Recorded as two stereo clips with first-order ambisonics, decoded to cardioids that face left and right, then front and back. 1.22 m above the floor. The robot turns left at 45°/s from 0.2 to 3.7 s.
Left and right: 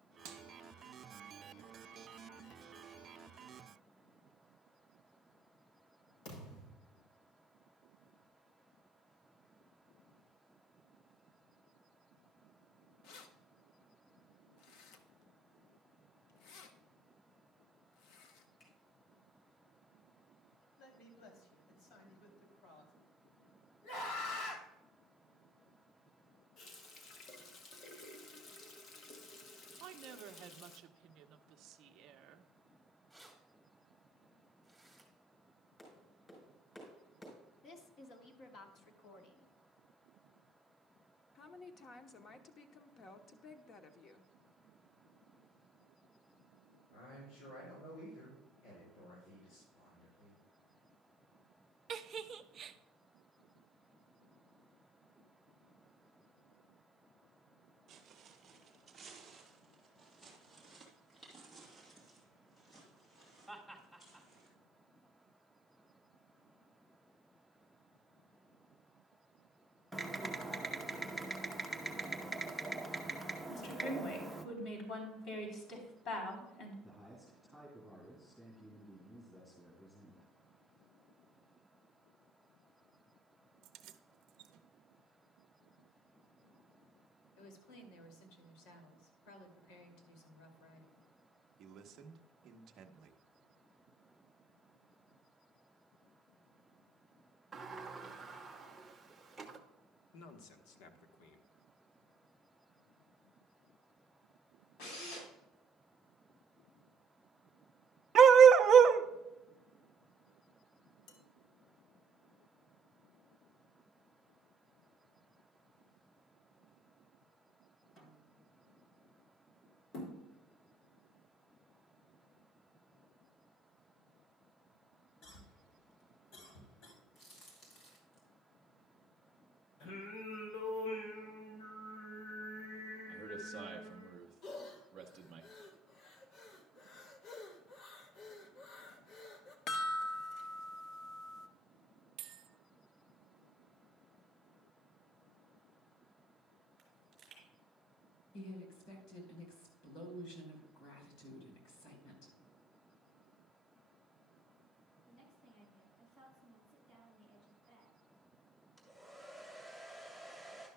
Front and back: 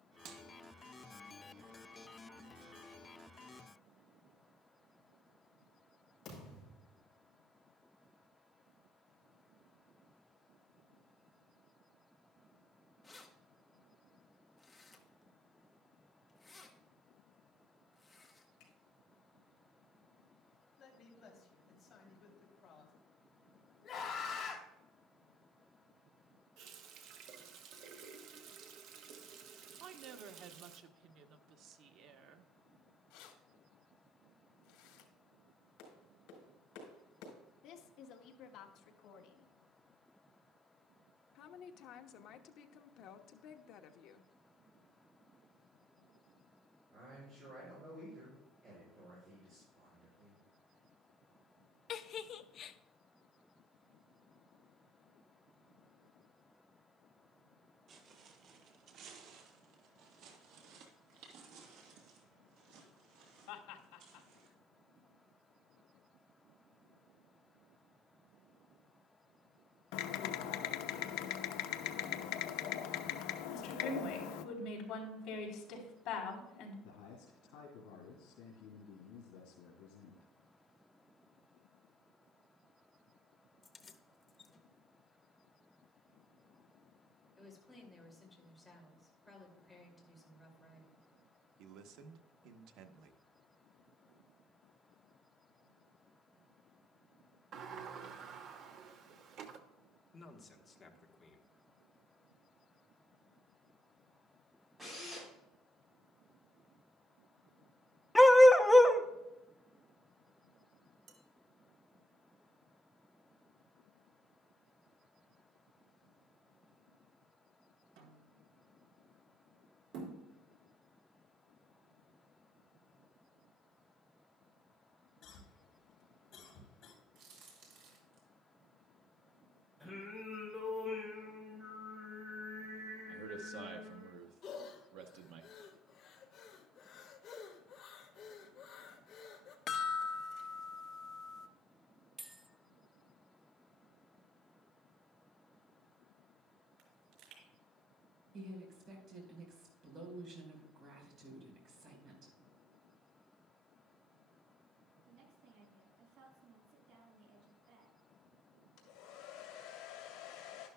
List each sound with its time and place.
0.2 s a clap: 130° right, 1.1 m; by 0.4 s 135° right, 1.1 m
6.2 s a thud: 65° left, 6 m
13.0 s keys jangling: 80° left, 1.1 m
18.6 s a finger snap: 35° left, 4.5 m
20.8 s a man speaking: 60° left, 3 m
23.8 s a scream: 65° left, 3 m
26.6 s a running tap: 145° left, 1.0 m
29.8 s a woman speaking: 135° right, 0.9 m
33.1 s keys jangling: 5° left, 1.8 m
35.8 s a clap: 15° left, 4 m
37.6 s a woman speaking: 40° left, 1.5 m
41.4 s a woman speaking: 35° left, 1.0 m
46.9 s a man speaking: 125° left, 5.5 m
51.9 s a giggle: 35° right, 0.5 m
57.9 s footsteps: 140° right, 1.6 m; by 64.5 s 160° left, 4 m
63.5 s laughter: 10° left, 1.9 m
69.9 s typing on a keyboard: 5° left, 0.9 m
73.5 s a woman speaking: 45° left, 4 m
76.8 s a man speaking: 5° left, 2.5 m
83.6 s keys jangling: 70° right, 0.7 m
87.4 s a woman speaking: 90° left, 2.5 m
91.6 s a man speaking: 145° right, 0.9 m
97.5 s a sliding door: 170° right, 1.0 m
100.1 s a man speaking: 70° left, 1.3 m
104.8 s a drill: 100° left, 5 m
108.2 s a dog barking: 85° right, 0.6 m
111.1 s dishes clattering: 125° left, 1.4 m
118.0 s a snare drum: 160° left, 2 m
119.9 s a thud: 140° left, 4.5 m
125.2 s a cough: 55° left, 3.5 m
127.2 s a crack: 145° left, 3.5 m
129.8 s singing: 95° left, 3.5 m
133.1 s a man speaking: 160° right, 0.9 m
134.4 s breathing: 45° left, 1.4 m
139.7 s a chime: 50° left, 0.7 m
142.2 s a bell: 105° right, 0.7 m
146.8 s a pop: 150° right, 4 m
148.3 s a woman speaking: 125° left, 4.5 m
155.1 s a woman speaking: 155° left, 5.5 m
158.8 s a hair dryer: 15° left, 2 m